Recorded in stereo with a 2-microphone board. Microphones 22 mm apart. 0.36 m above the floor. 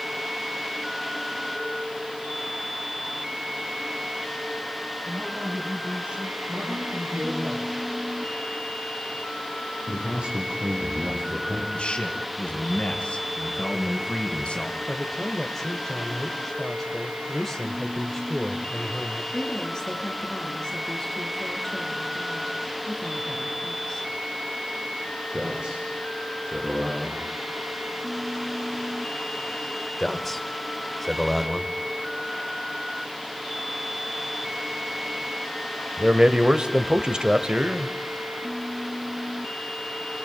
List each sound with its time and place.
5.1 s a man speaking: 45° right (ahead or behind), 4 m; by 6.4 s 55° right (ahead or behind), 3 m
6.5 s a man speaking: 80° right, 9.5 m
9.9 s a man speaking: 45° right (ahead or behind), 9.5 m
11.7 s a man speaking: 50° left (ahead or behind), 4 m
14.9 s a man speaking: 15° left (ahead or behind), 1.5 m
19.3 s a woman speaking: 25° left (ahead or behind), 4.5 m
25.3 s a man speaking: 40° right (ahead or behind), 7 m
30.0 s a man speaking: 5° left (ahead or behind), 1.6 m
36.0 s a man speaking: 35° right (ahead or behind), 1.4 m